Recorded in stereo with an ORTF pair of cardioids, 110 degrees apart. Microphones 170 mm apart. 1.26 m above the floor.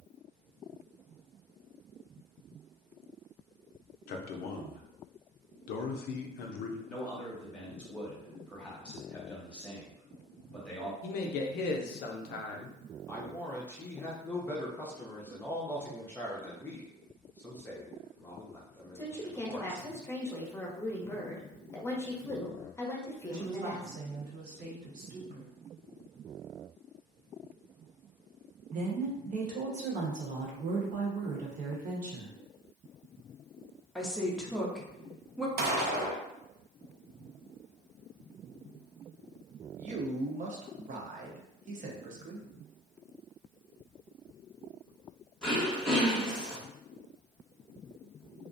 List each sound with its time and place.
4.1 s a man speaking: 70° left, 0.5 m
6.9 s a man speaking: 5° left, 1.0 m
11.0 s a man speaking: 65° left, 0.5 m
13.1 s a man speaking: 10° left, 0.6 m
18.9 s a woman speaking: 15° left, 0.7 m
23.2 s a woman speaking: 65° right, 1.1 m
28.7 s a woman speaking: 50° right, 0.9 m
34.0 s a woman speaking: straight ahead, 0.6 m
35.6 s a gunshot: 70° right, 0.6 m
39.8 s a man speaking: 50° right, 0.7 m
45.4 s throat clearing: 5° left, 0.9 m